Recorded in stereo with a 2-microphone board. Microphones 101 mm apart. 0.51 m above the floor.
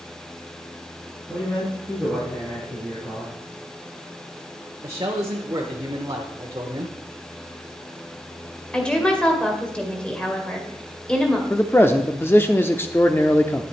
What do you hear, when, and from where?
1.3 s a man speaking: 30° left (ahead or behind), 5.5 m
4.8 s a man speaking: 35° right (ahead or behind), 1.1 m
8.7 s a woman speaking: 10° left (ahead or behind), 2 m
11.5 s a man speaking: 20° left (ahead or behind), 0.7 m